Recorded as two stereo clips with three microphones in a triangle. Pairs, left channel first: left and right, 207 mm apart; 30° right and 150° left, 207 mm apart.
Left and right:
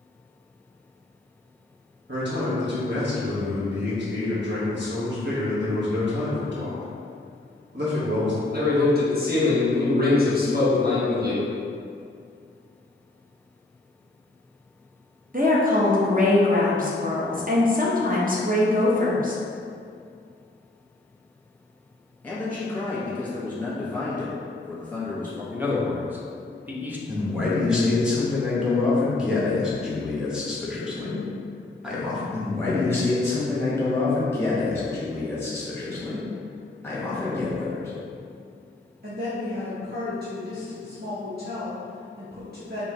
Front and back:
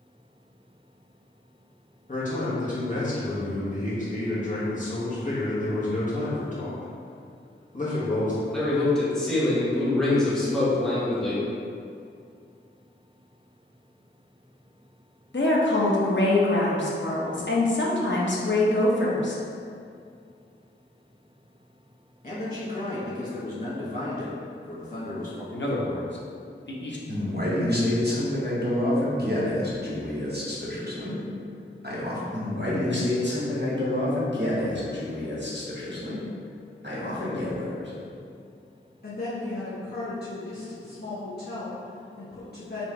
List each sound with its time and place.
2.1 s a man speaking: 75° right, 1.6 m
8.5 s a man speaking: 115° right, 1.4 m
15.3 s a woman speaking: 45° right, 0.9 m
22.2 s a man speaking: 10° left, 1.6 m
25.5 s a man speaking: 10° right, 0.8 m
27.1 s a man speaking: 175° right, 1.0 m
32.3 s a man speaking: 165° left, 1.4 m
39.0 s a woman speaking: 60° right, 0.9 m